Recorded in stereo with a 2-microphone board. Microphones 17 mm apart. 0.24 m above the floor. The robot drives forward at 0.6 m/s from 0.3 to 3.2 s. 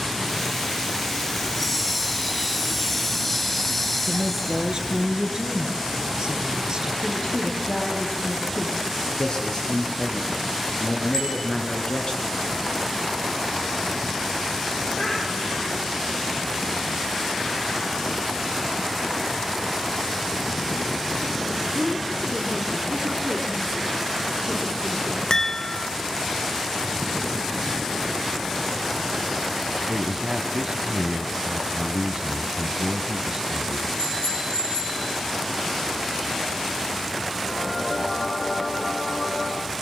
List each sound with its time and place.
1.3 s a hiss: 10° left (ahead or behind), 2.5 m
4.1 s a woman speaking: 55° right (ahead or behind), 4 m
7.0 s a woman speaking: 60° left (ahead or behind), 6 m
9.2 s a man speaking: 55° left (ahead or behind), 3.5 m
11.1 s a bicycle bell: 35° left (ahead or behind), 8.5 m
14.9 s a child speaking: 55° left (ahead or behind), 9 m
21.7 s a woman speaking: 15° right (ahead or behind), 3.5 m
25.3 s a chime: 40° left (ahead or behind), 0.8 m
29.9 s a man speaking: 50° right (ahead or behind), 1.4 m
34.0 s a bicycle bell: 55° left (ahead or behind), 9 m